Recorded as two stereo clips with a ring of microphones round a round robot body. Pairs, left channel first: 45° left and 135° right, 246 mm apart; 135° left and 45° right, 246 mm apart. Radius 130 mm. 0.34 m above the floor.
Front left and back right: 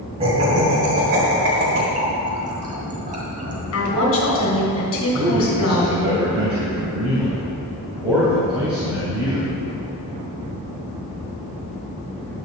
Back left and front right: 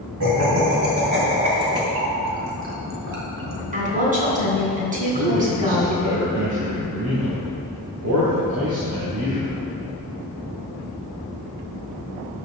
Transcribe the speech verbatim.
And watch out don't get too close Clearly, this is though. a better country than Greenland. Or the Iceland either.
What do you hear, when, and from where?
0.2 s laughter: 70° right, 3 m; by 1.9 s 110° right, 2.5 m
1.9 s a running tap: 75° right, 2 m
3.7 s a woman speaking: 15° left, 3.5 m
5.2 s a man speaking: 50° right, 3 m